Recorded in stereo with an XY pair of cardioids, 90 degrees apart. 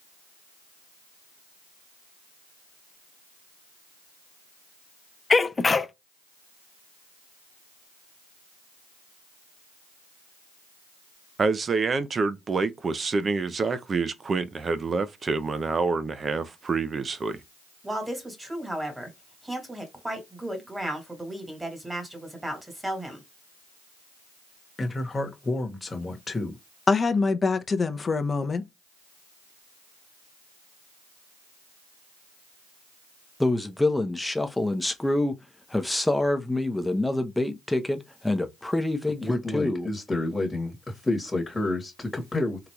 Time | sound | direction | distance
5.3 | a sneeze | 30° left | 0.6 m
11.4 | a man speaking | 40° right | 0.6 m
17.8 | a woman speaking | 10° right | 2.0 m
24.8 | a man speaking | 25° left | 1.3 m
26.9 | a woman speaking | 35° left | 0.7 m
33.4 | a man speaking | 10° left | 0.8 m
39.1 | a man speaking | 20° left | 1.4 m